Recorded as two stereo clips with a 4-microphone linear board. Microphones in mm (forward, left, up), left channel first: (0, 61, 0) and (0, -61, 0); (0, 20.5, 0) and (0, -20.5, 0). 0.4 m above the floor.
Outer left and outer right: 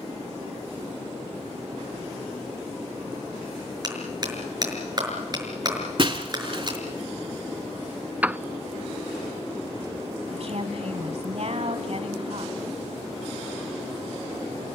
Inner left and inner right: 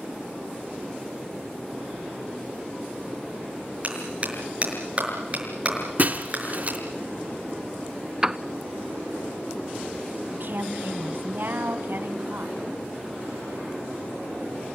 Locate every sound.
3.8 s a clap: 35° right (ahead or behind), 6 m
6.0 s breaking glass: 45° right (ahead or behind), 1.7 m
8.2 s a piano: 10° right (ahead or behind), 0.6 m
10.3 s a woman speaking: 60° right (ahead or behind), 2.5 m